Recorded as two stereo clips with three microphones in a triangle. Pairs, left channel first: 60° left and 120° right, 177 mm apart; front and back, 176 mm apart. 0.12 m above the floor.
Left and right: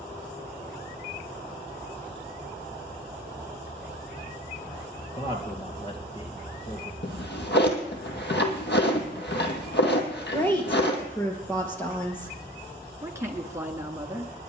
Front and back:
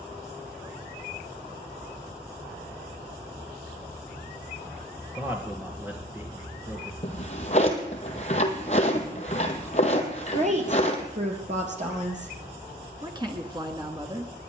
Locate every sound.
5.2 s a man speaking: 110° left, 2.5 m
7.0 s a drawer: 50° left, 1.9 m
10.3 s a woman speaking: 140° left, 3.5 m
13.0 s a man speaking: 170° right, 1.5 m